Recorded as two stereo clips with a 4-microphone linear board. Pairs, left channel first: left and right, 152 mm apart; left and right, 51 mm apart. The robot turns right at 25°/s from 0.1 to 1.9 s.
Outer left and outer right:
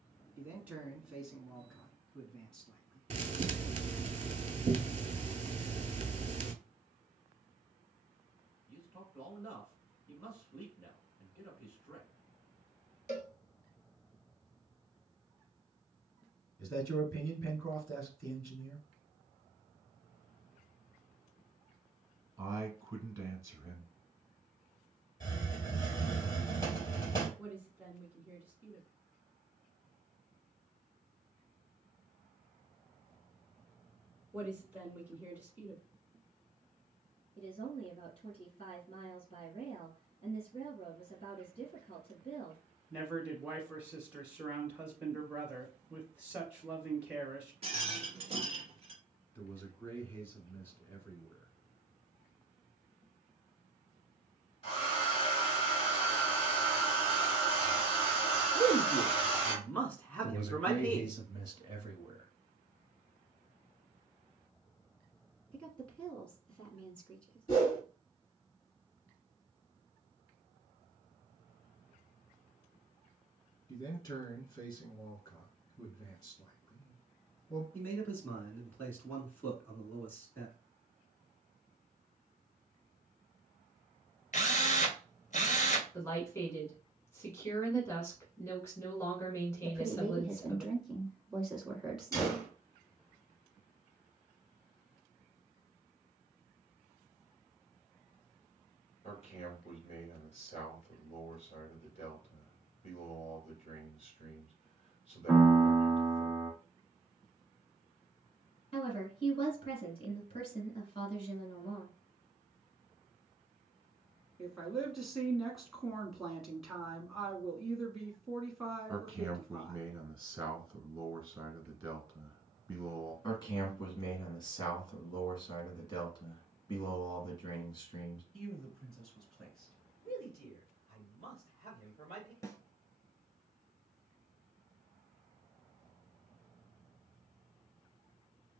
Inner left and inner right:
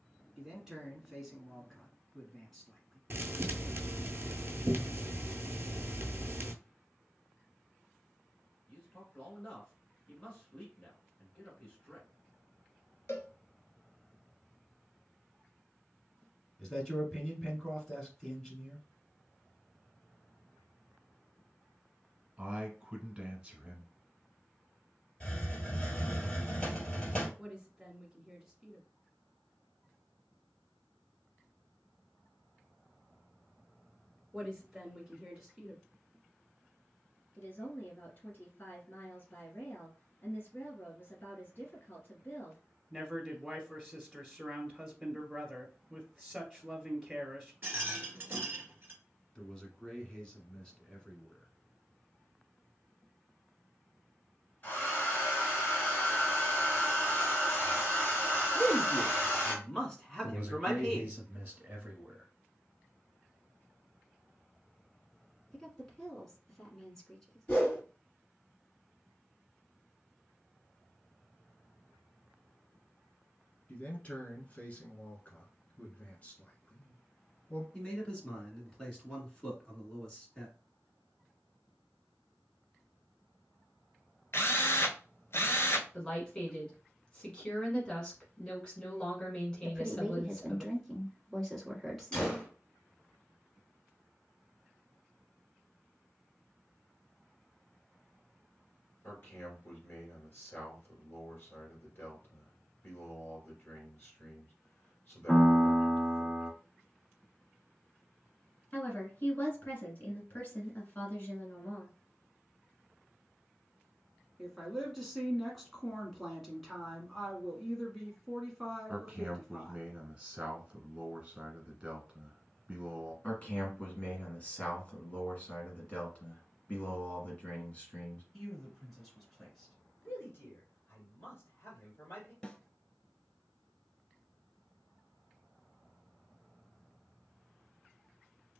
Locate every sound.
0.4 s a man speaking: 30° right, 1.1 m; by 3.0 s 10° left, 1.1 m
3.1 s a thud: 50° right (ahead or behind), 0.5 m
8.7 s a man speaking: 20° left (ahead or behind), 1.7 m
13.1 s a cowbell: 60° left (ahead or behind), 1.0 m
16.6 s a man speaking: 5° left (ahead or behind), 1.0 m
22.4 s a man speaking: 20° right (ahead or behind), 1.2 m
25.2 s a hiss: 25° left (ahead or behind), 2.0 m
27.4 s a woman speaking: 10° right (ahead or behind), 1.5 m
34.3 s a woman speaking: 10° right (ahead or behind), 1.7 m
37.4 s a woman speaking: 40° left (ahead or behind), 1.8 m
42.9 s a man speaking: 10° right (ahead or behind), 1.0 m
47.6 s a rattle: 40° right (ahead or behind), 1.1 m
49.4 s a man speaking: 15° left (ahead or behind), 1.2 m
54.6 s a hair dryer: 35° left (ahead or behind), 1.9 m
58.5 s a man speaking: 10° left (ahead or behind), 1.2 m
60.2 s a man speaking: 30° right (ahead or behind), 1.2 m
65.5 s a woman speaking: 10° left (ahead or behind), 1.3 m
67.5 s a whoosh: 25° left (ahead or behind), 2 m
73.7 s a man speaking: 25° left (ahead or behind), 1.1 m
77.7 s a man speaking: 15° left (ahead or behind), 1.6 m
84.3 s a drill: 60° left (ahead or behind), 0.8 m
85.9 s a woman speaking: 20° left (ahead or behind), 1.1 m
89.6 s a woman speaking: 5° right (ahead or behind), 1.4 m
92.1 s a gunshot: 25° left (ahead or behind), 2.5 m
99.0 s a man speaking: 40° left (ahead or behind), 1.7 m
105.3 s a piano: 5° right (ahead or behind), 1.3 m
108.7 s a woman speaking: 35° left (ahead or behind), 1.8 m
114.4 s a woman speaking: centre (ahead or behind), 1.2 m
118.9 s a man speaking: 15° right (ahead or behind), 1.4 m
123.2 s a man speaking: 30° left (ahead or behind), 1.6 m
128.3 s a man speaking: 5° left (ahead or behind), 1.9 m
130.0 s a man speaking: 35° left (ahead or behind), 1.9 m
132.4 s a snare drum: 20° left (ahead or behind), 0.6 m